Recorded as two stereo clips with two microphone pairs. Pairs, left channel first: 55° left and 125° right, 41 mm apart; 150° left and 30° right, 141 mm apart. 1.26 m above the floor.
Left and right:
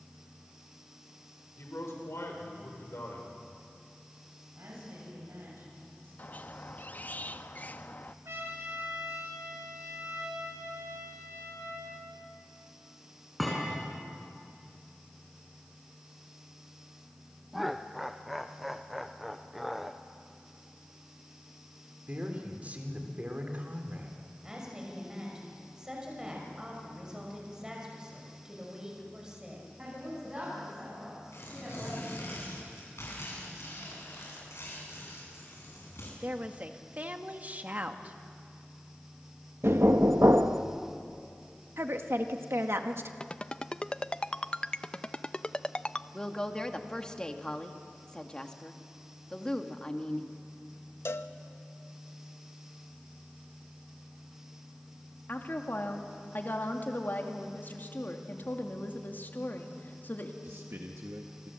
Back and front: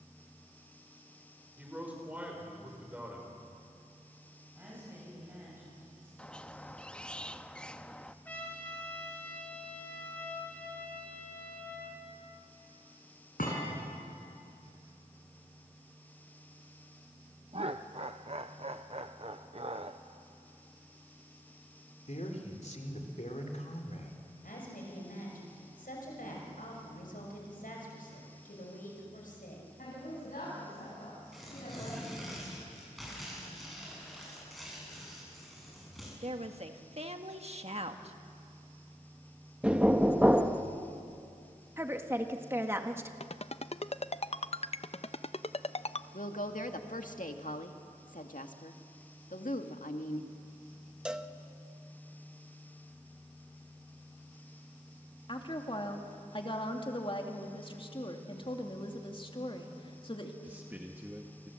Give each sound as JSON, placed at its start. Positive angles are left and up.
{"t": 1.6, "sound": "a man speaking", "azimuth_deg": 50, "distance_m": 6.0}
{"t": 4.5, "sound": "a woman speaking", "azimuth_deg": -105, "distance_m": 9.0}
{"t": 6.2, "sound": "a squeak", "azimuth_deg": 70, "distance_m": 0.7}
{"t": 8.2, "sound": "a trumpet", "azimuth_deg": -135, "distance_m": 4.5}
{"t": 13.4, "sound": "a thud", "azimuth_deg": 145, "distance_m": 6.5}
{"t": 17.5, "sound": "laughter", "azimuth_deg": -40, "distance_m": 0.7}
{"t": 22.1, "sound": "a man speaking", "azimuth_deg": -175, "distance_m": 3.5}
{"t": 24.4, "sound": "a woman speaking", "azimuth_deg": 165, "distance_m": 6.0}
{"t": 29.8, "sound": "a woman speaking", "azimuth_deg": 170, "distance_m": 9.5}
{"t": 31.3, "sound": "tearing paper", "azimuth_deg": 60, "distance_m": 8.5}
{"t": 36.2, "sound": "a woman speaking", "azimuth_deg": -70, "distance_m": 1.6}
{"t": 39.6, "sound": "knocking", "azimuth_deg": -115, "distance_m": 1.2}
{"t": 41.8, "sound": "a woman speaking", "azimuth_deg": -105, "distance_m": 1.7}
{"t": 43.2, "sound": "a ringtone", "azimuth_deg": 125, "distance_m": 0.5}
{"t": 46.1, "sound": "a woman speaking", "azimuth_deg": 130, "distance_m": 1.8}
{"t": 51.0, "sound": "a cowbell", "azimuth_deg": 55, "distance_m": 1.0}
{"t": 55.3, "sound": "a woman speaking", "azimuth_deg": 100, "distance_m": 2.5}
{"t": 60.4, "sound": "a man speaking", "azimuth_deg": -110, "distance_m": 1.5}